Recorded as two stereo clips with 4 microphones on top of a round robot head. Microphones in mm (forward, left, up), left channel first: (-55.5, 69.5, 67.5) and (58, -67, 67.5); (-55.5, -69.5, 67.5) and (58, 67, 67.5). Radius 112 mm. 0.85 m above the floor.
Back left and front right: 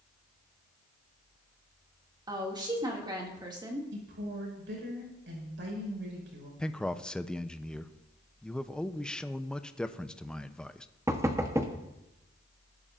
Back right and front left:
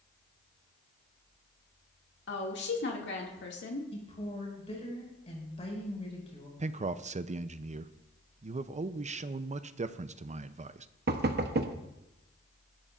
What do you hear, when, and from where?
2.3 s a woman speaking: 115° right, 2.5 m
3.9 s a woman speaking: 70° right, 6 m
6.6 s a man speaking: 50° left, 0.7 m
11.1 s knocking: 25° left, 1.1 m